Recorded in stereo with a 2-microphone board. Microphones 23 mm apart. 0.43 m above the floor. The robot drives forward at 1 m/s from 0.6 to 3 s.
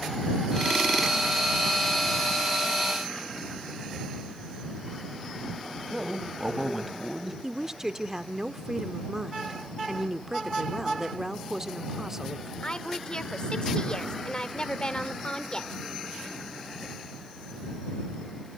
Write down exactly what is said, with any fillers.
He wished her to have no freedom of mind, and he knew perfectly well that Ralph was an apostle of... I've lived here for sixty years, and I've never been on the pond yet.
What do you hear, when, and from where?
5.9 s a man speaking: 10° right (ahead or behind), 2 m
7.4 s a woman speaking: 20° right (ahead or behind), 1.0 m
12.6 s a woman speaking: 35° left (ahead or behind), 1.4 m